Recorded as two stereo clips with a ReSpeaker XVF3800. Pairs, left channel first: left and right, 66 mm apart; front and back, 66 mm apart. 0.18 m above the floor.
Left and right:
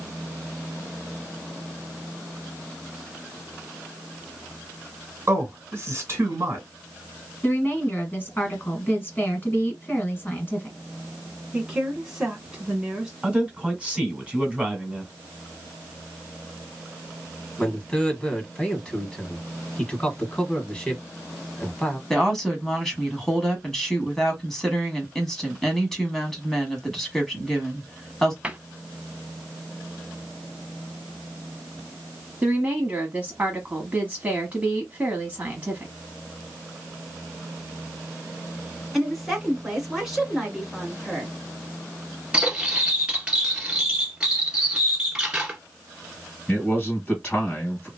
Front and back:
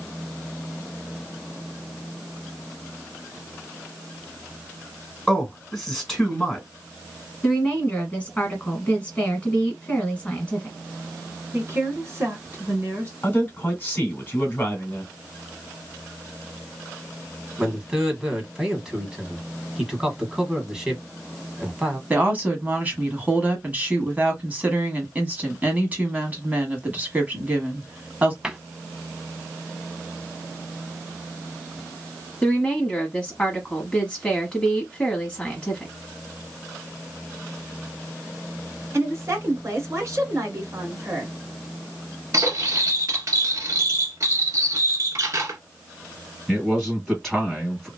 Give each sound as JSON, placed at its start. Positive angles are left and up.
{"t": 5.3, "sound": "a man speaking", "azimuth_deg": -85, "distance_m": 1.7}
{"t": 7.4, "sound": "a woman speaking", "azimuth_deg": 55, "distance_m": 1.2}
{"t": 11.5, "sound": "a woman speaking", "azimuth_deg": -165, "distance_m": 1.7}
{"t": 13.2, "sound": "a man speaking", "azimuth_deg": -35, "distance_m": 1.6}
{"t": 17.6, "sound": "a man speaking", "azimuth_deg": 125, "distance_m": 1.0}
{"t": 22.1, "sound": "a woman speaking", "azimuth_deg": 165, "distance_m": 1.2}
{"t": 28.4, "sound": "a cupboard door", "azimuth_deg": -120, "distance_m": 0.5}
{"t": 32.4, "sound": "a woman speaking", "azimuth_deg": -55, "distance_m": 1.1}
{"t": 38.9, "sound": "a woman speaking", "azimuth_deg": -175, "distance_m": 1.5}
{"t": 42.3, "sound": "cutlery clinking", "azimuth_deg": -160, "distance_m": 1.3}
{"t": 46.5, "sound": "a man speaking", "azimuth_deg": 100, "distance_m": 1.4}